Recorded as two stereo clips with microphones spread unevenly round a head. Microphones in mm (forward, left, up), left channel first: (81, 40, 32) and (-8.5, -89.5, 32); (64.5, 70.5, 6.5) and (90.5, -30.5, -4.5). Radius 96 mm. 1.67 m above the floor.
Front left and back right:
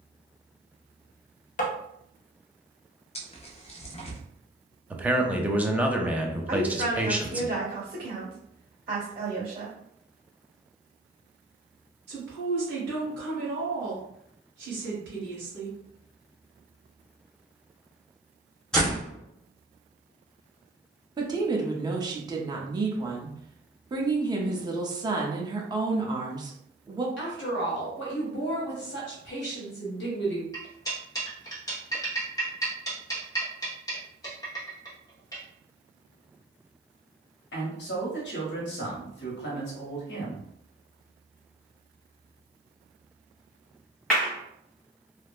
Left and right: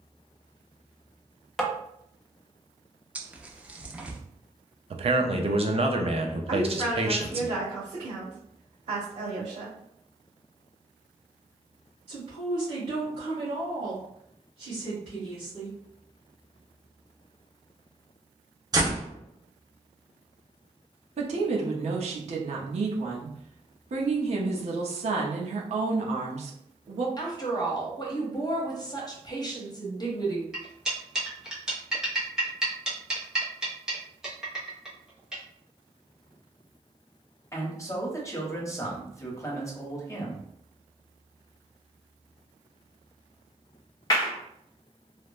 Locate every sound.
1.6 s tapping: 15° left, 0.7 m
3.1 s tearing paper: 5° left, 0.6 m
4.9 s a man speaking: 45° right, 0.6 m
6.5 s a woman speaking: 90° right, 1.8 m
12.1 s a woman speaking: 115° right, 1.6 m
18.7 s a door slam: 30° right, 0.9 m
21.2 s a woman speaking: 60° right, 0.7 m
27.2 s a woman speaking: 60° left, 1.1 m
30.5 s cutlery clinking: 15° left, 1.0 m
37.5 s a man speaking: 45° left, 1.1 m
44.1 s a clap: 140° left, 0.7 m